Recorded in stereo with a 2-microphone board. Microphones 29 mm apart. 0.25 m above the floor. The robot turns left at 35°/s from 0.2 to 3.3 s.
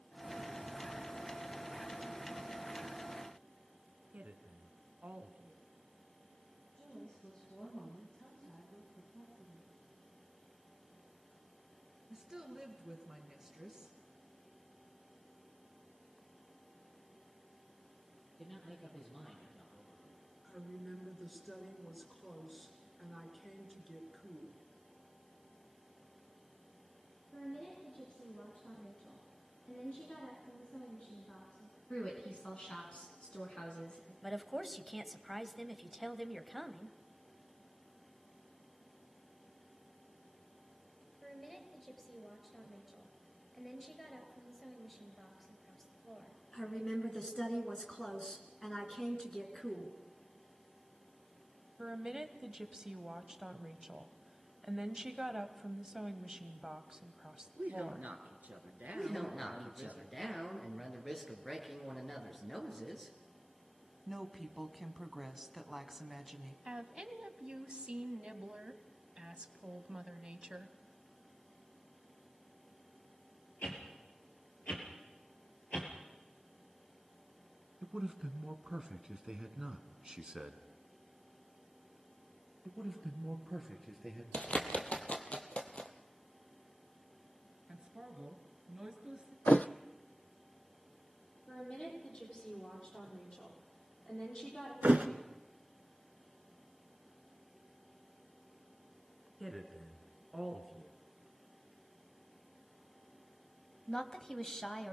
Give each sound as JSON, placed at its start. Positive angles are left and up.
{"t": 4.1, "sound": "a woman speaking", "side_deg": -65, "distance_m": 2.0}
{"t": 6.8, "sound": "a woman speaking", "side_deg": 30, "distance_m": 9.5}
{"t": 12.1, "sound": "a woman speaking", "side_deg": -15, "distance_m": 2.5}
{"t": 18.4, "sound": "a man speaking", "side_deg": 35, "distance_m": 5.5}
{"t": 20.4, "sound": "a woman speaking", "side_deg": 0, "distance_m": 4.0}
{"t": 27.3, "sound": "a woman speaking", "side_deg": 45, "distance_m": 4.0}
{"t": 31.9, "sound": "a woman speaking", "side_deg": 40, "distance_m": 3.0}
{"t": 34.2, "sound": "a woman speaking", "side_deg": -5, "distance_m": 1.2}
{"t": 41.2, "sound": "a woman speaking", "side_deg": 5, "distance_m": 4.0}
{"t": 46.5, "sound": "a woman speaking", "side_deg": 30, "distance_m": 3.5}
{"t": 51.8, "sound": "a woman speaking", "side_deg": -25, "distance_m": 1.5}
{"t": 57.6, "sound": "a woman speaking", "side_deg": -70, "distance_m": 3.0}
{"t": 58.9, "sound": "a woman speaking", "side_deg": 20, "distance_m": 4.0}
{"t": 64.1, "sound": "a woman speaking", "side_deg": -10, "distance_m": 1.8}
{"t": 66.7, "sound": "a woman speaking", "side_deg": -40, "distance_m": 1.4}
{"t": 73.6, "sound": "a whoosh", "side_deg": 55, "distance_m": 4.5}
{"t": 77.8, "sound": "a man speaking", "side_deg": -30, "distance_m": 2.0}
{"t": 82.7, "sound": "a man speaking", "side_deg": -5, "distance_m": 3.5}
{"t": 84.3, "sound": "a bird", "side_deg": 50, "distance_m": 1.7}
{"t": 87.7, "sound": "a man speaking", "side_deg": -35, "distance_m": 3.0}
{"t": 89.5, "sound": "a thud", "side_deg": 70, "distance_m": 0.7}
{"t": 91.5, "sound": "a woman speaking", "side_deg": 35, "distance_m": 7.5}
{"t": 94.8, "sound": "a thud", "side_deg": -75, "distance_m": 1.5}
{"t": 99.4, "sound": "a woman speaking", "side_deg": -5, "distance_m": 2.5}
{"t": 103.9, "sound": "a woman speaking", "side_deg": 25, "distance_m": 1.3}